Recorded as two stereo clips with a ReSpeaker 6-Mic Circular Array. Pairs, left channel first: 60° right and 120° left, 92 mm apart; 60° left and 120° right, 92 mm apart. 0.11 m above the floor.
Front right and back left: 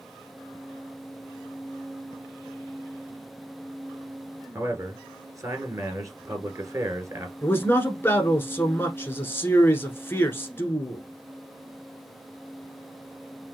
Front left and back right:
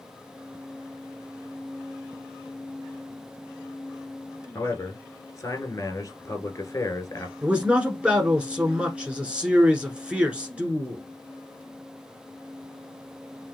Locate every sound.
4.5 s a man speaking: 90° left, 1.4 m
7.4 s a man speaking: 60° right, 1.2 m